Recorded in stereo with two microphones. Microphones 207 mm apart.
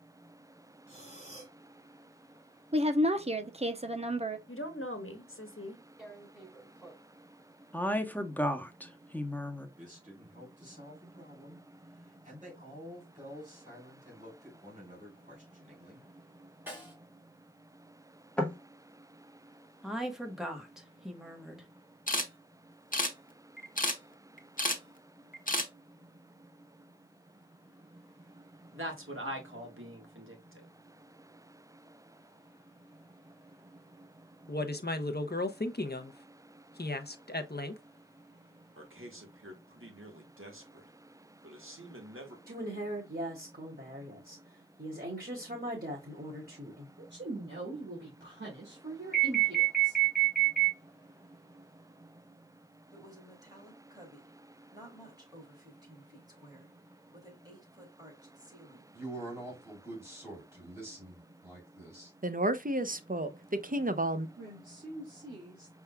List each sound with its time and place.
0.9 s breathing: 30° right (ahead or behind), 4 m
2.7 s a woman speaking: 30° right (ahead or behind), 0.7 m
4.5 s a woman speaking: 85° left, 1.2 m
6.0 s tearing paper: 5° right (ahead or behind), 4 m
7.7 s a woman speaking: 10° left (ahead or behind), 0.7 m
9.8 s a man speaking: 40° right (ahead or behind), 4 m
16.7 s a snare drum: 10° right (ahead or behind), 3.5 m
18.4 s knocking: 5° left (ahead or behind), 1.1 m
19.8 s a woman speaking: centre (ahead or behind), 1.2 m
22.1 s a camera shutter: 40° left (ahead or behind), 0.9 m
28.7 s a man speaking: 80° right, 1.5 m
34.5 s a woman speaking: 50° left (ahead or behind), 0.6 m
38.7 s a man speaking: 80° right, 1.5 m
42.5 s a woman speaking: 45° right (ahead or behind), 1.3 m
47.0 s a woman speaking: 60° right (ahead or behind), 2 m
49.1 s an alarm: 45° right (ahead or behind), 3 m
52.9 s a woman speaking: 20° right (ahead or behind), 2.5 m
58.9 s a man speaking: 15° right (ahead or behind), 4 m
62.2 s a woman speaking: 40° right (ahead or behind), 0.6 m
64.4 s a woman speaking: 45° right (ahead or behind), 2 m